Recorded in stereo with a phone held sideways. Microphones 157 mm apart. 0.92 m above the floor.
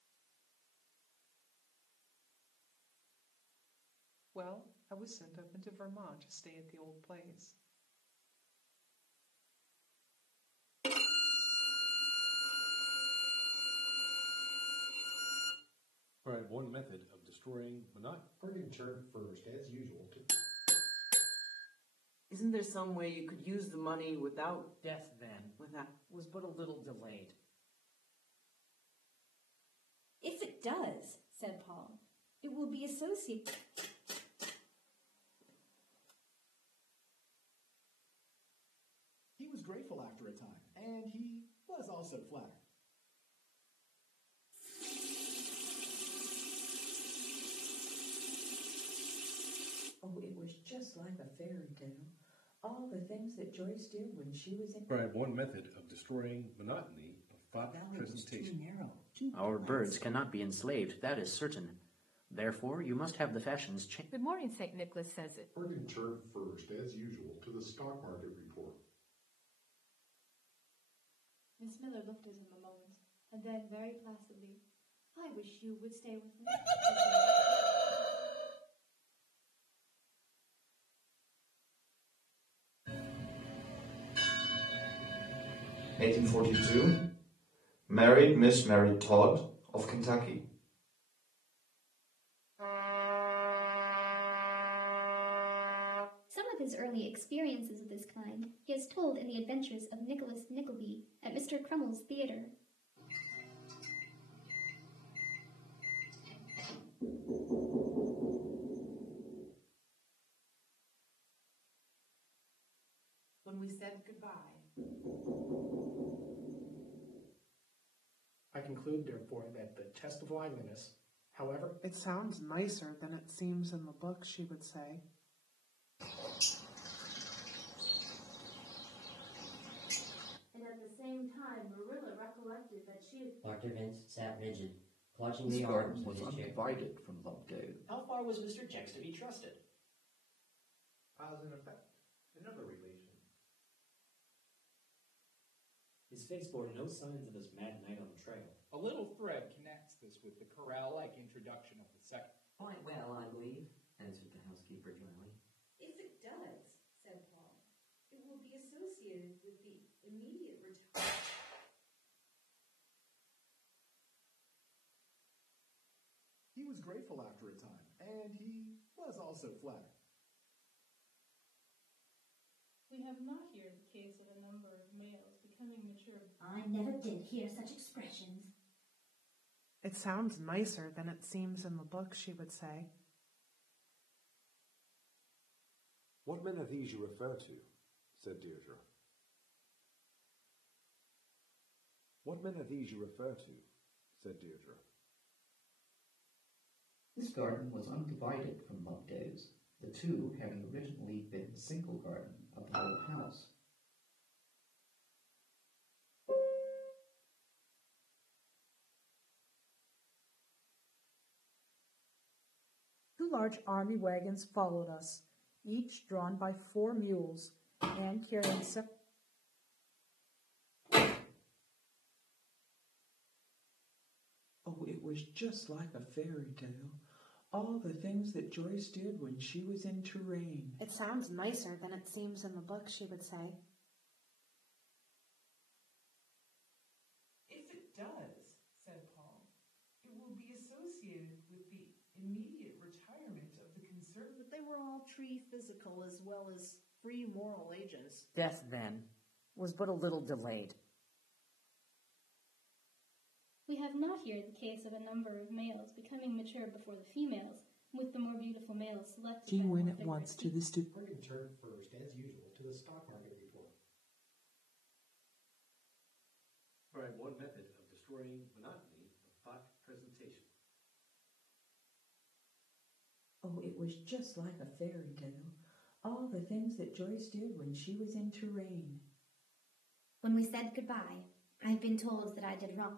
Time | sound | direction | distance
4.3 | a woman speaking | 5° right (ahead or behind) | 1.3 m
10.8 | a violin | 45° left (ahead or behind) | 0.9 m
16.2 | a man speaking | 35° right (ahead or behind) | 1.0 m
18.4 | a man speaking | 40° right (ahead or behind) | 2.5 m
20.3 | a buzzer | 55° right (ahead or behind) | 0.6 m
22.3 | a woman speaking | 10° left (ahead or behind) | 1.0 m
24.8 | a woman speaking | 20° left (ahead or behind) | 1.3 m
30.2 | a woman speaking | 35° right (ahead or behind) | 1.2 m
33.5 | a gunshot | 35° left (ahead or behind) | 1.5 m
39.4 | a man speaking | 40° left (ahead or behind) | 1.5 m
44.5 | a running tap | 5° right (ahead or behind) | 0.6 m
50.0 | a woman speaking | 15° left (ahead or behind) | 4 m
54.9 | a man speaking | 75° right (ahead or behind) | 1.0 m
57.6 | a man speaking | 75° right (ahead or behind) | 1.4 m
59.3 | a man speaking | 10° left (ahead or behind) | 0.7 m
64.1 | a woman speaking | 10° left (ahead or behind) | 0.5 m
65.5 | a man speaking | 25° right (ahead or behind) | 3.5 m
71.6 | a woman speaking | 35° right (ahead or behind) | 2.0 m
76.5 | laughter | 60° left (ahead or behind) | 1.1 m
82.9 | a bell | 45° right (ahead or behind) | 4 m
86.0 | a man speaking | 5° right (ahead or behind) | 3.5 m
92.6 | a trumpet | 25° right (ahead or behind) | 1.1 m
96.3 | a woman speaking | 45° right (ahead or behind) | 1.2 m
103.0 | a microwave | 30° left (ahead or behind) | 5 m
107.0 | knocking | 10° left (ahead or behind) | 4.5 m
113.5 | a woman speaking | 60° left (ahead or behind) | 2 m
114.8 | knocking | 5° left (ahead or behind) | 6 m
118.5 | a man speaking | 10° left (ahead or behind) | 3 m
121.8 | a woman speaking | 25° left (ahead or behind) | 0.8 m
126.0 | a bird | 20° left (ahead or behind) | 0.5 m
130.5 | a woman speaking | 25° right (ahead or behind) | 3.5 m
133.4 | a man speaking | 45° right (ahead or behind) | 4 m
135.5 | a man speaking | 20° left (ahead or behind) | 1.9 m
137.9 | a man speaking | 40° left (ahead or behind) | 4.5 m
141.2 | a man speaking | 15° right (ahead or behind) | 2.5 m
146.1 | a man speaking | 45° left (ahead or behind) | 2.5 m
148.7 | a woman speaking | 55° right (ahead or behind) | 1.6 m
152.6 | a man speaking | 20° left (ahead or behind) | 5.5 m
155.8 | a woman speaking | 55° left (ahead or behind) | 6 m
160.9 | a gunshot | 25° left (ahead or behind) | 2.5 m
166.6 | a man speaking | 20° right (ahead or behind) | 1.4 m
172.9 | a woman speaking | 40° right (ahead or behind) | 3.5 m
176.4 | a woman speaking | 30° left (ahead or behind) | 4.5 m
179.8 | a woman speaking | 15° right (ahead or behind) | 0.6 m
186.3 | a man speaking | 30° right (ahead or behind) | 0.8 m
192.2 | a man speaking | 30° right (ahead or behind) | 0.6 m
197.2 | a man speaking | 70° left (ahead or behind) | 2 m
202.7 | a piano | 50° right (ahead or behind) | 1.4 m
206.3 | a piano | 50° left (ahead or behind) | 0.7 m
213.2 | a woman speaking | 20° left (ahead or behind) | 0.6 m
217.8 | a door slam | 30° left (ahead or behind) | 1.5 m
224.7 | a woman speaking | 5° left (ahead or behind) | 1.7 m
230.8 | a woman speaking | 25° right (ahead or behind) | 0.8 m
237.5 | a woman speaking | 40° right (ahead or behind) | 5.5 m
244.4 | a woman speaking | 60° left (ahead or behind) | 1.1 m
248.4 | a woman speaking | 20° left (ahead or behind) | 0.5 m
253.7 | a woman speaking | 45° right (ahead or behind) | 1.4 m
259.5 | a woman speaking | 25° left (ahead or behind) | 0.5 m
260.9 | a man speaking | 55° right (ahead or behind) | 3 m
266.9 | a man speaking | 10° left (ahead or behind) | 5 m
273.4 | a woman speaking | 15° left (ahead or behind) | 1.7 m
280.2 | a woman speaking | 65° left (ahead or behind) | 1.2 m